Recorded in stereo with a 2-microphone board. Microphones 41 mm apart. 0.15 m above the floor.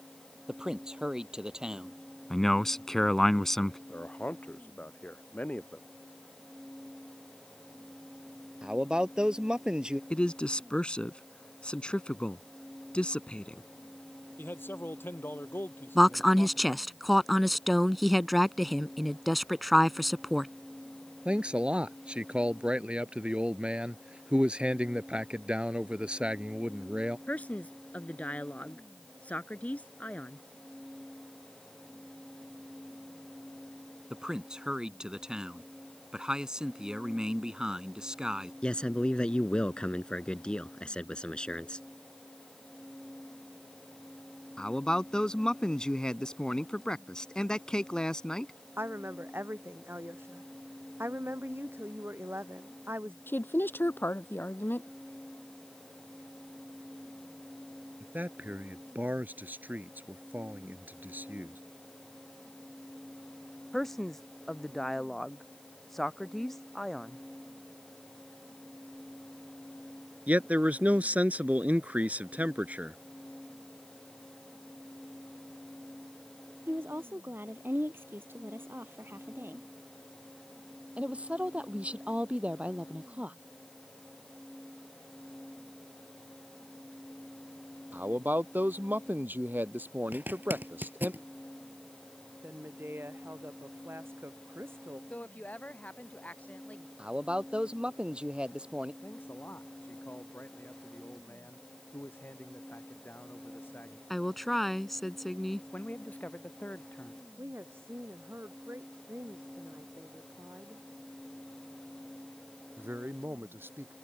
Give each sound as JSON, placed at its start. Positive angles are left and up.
{"t": 0.5, "sound": "a man speaking", "side_deg": -15}
{"t": 2.3, "sound": "a man speaking", "side_deg": 10}
{"t": 3.9, "sound": "a man speaking", "side_deg": 40}
{"t": 8.6, "sound": "a man speaking", "side_deg": -20}
{"t": 10.1, "sound": "a man speaking", "side_deg": 25}
{"t": 14.4, "sound": "a man speaking", "side_deg": 65}
{"t": 15.9, "sound": "a woman speaking", "side_deg": 0}
{"t": 21.2, "sound": "a man speaking", "side_deg": -30}
{"t": 27.3, "sound": "a man speaking", "side_deg": 40}
{"t": 34.1, "sound": "a man speaking", "side_deg": -20}
{"t": 38.6, "sound": "a man speaking", "side_deg": 25}
{"t": 44.6, "sound": "a man speaking", "side_deg": 20}
{"t": 48.8, "sound": "a woman speaking", "side_deg": -70}
{"t": 53.3, "sound": "a woman speaking", "side_deg": 65}
{"t": 58.0, "sound": "a man speaking", "side_deg": -50}
{"t": 63.7, "sound": "a man speaking", "side_deg": 10}
{"t": 70.3, "sound": "a man speaking", "side_deg": -40}
{"t": 76.7, "sound": "a woman speaking", "side_deg": -70}
{"t": 81.0, "sound": "a woman speaking", "side_deg": -35}
{"t": 87.9, "sound": "a man speaking", "side_deg": -55}
{"t": 90.1, "sound": "a zipper", "side_deg": -55}
{"t": 92.4, "sound": "a woman speaking", "side_deg": -80}
{"t": 95.1, "sound": "a woman speaking", "side_deg": 40}
{"t": 97.0, "sound": "a man speaking", "side_deg": -25}
{"t": 99.0, "sound": "a man speaking", "side_deg": 60}
{"t": 104.1, "sound": "a woman speaking", "side_deg": 5}
{"t": 105.7, "sound": "a man speaking", "side_deg": 45}
{"t": 107.4, "sound": "a woman speaking", "side_deg": -80}
{"t": 112.8, "sound": "a man speaking", "side_deg": -70}